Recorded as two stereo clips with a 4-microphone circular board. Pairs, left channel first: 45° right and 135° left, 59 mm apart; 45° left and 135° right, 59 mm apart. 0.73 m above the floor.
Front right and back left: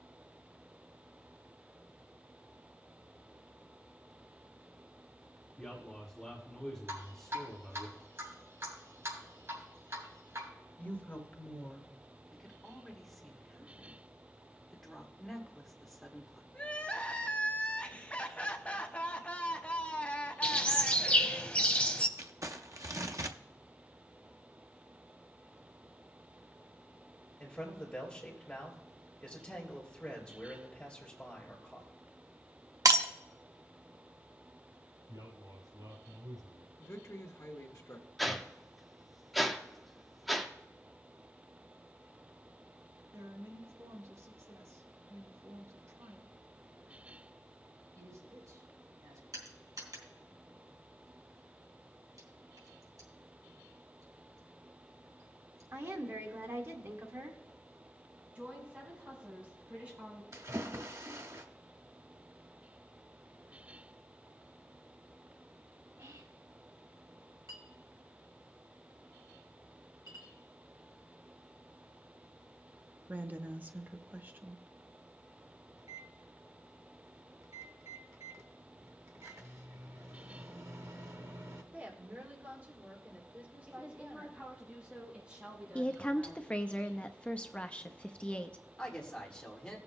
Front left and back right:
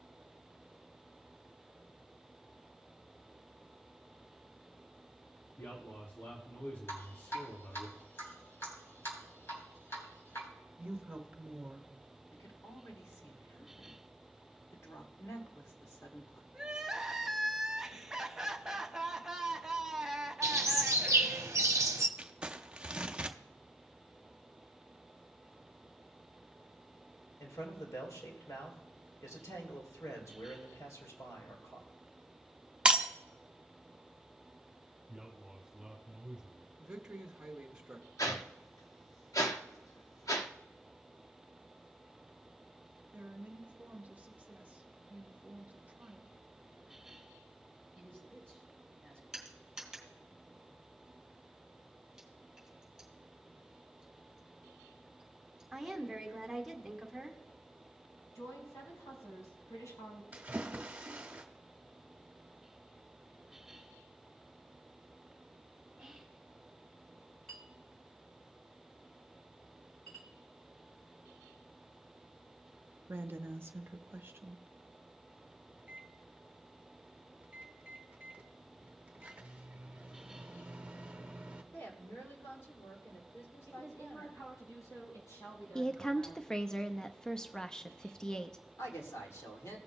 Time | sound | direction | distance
5.6 | a man speaking | 30° left | 1.5 m
6.9 | dripping | 90° left | 4.5 m
10.8 | a woman speaking | 75° right | 1.1 m
12.3 | a woman speaking | 40° left | 1.7 m
16.5 | crying | 65° right | 0.7 m
20.4 | a bird | 110° right | 0.8 m
22.2 | crumpling | 155° left | 0.6 m
27.4 | a man speaking | 25° left | 3 m
32.9 | breaking glass | 150° left | 0.7 m
35.1 | a man speaking | 145° left | 4 m
36.8 | a man speaking | 60° right | 1.1 m
38.2 | a whoosh | 45° left | 0.9 m
43.1 | a woman speaking | 165° left | 1.5 m
48.0 | a man speaking | 125° left | 4.5 m
49.3 | crushing | 140° left | 3.5 m
55.7 | a woman speaking | 135° left | 1.5 m
58.4 | a woman speaking | 70° left | 4.5 m
60.3 | a splash | 160° left | 1.3 m
66.0 | whispering | 135° left | 2 m
67.5 | a clink | 125° left | 2 m
73.1 | a woman speaking | 175° right | 0.7 m
75.8 | a microwave | 160° left | 1.0 m
81.7 | a woman speaking | 80° left | 2 m
83.7 | a woman speaking | 60° left | 5 m
85.8 | a woman speaking | 10° right | 0.6 m
88.8 | a woman speaking | 30° left | 2 m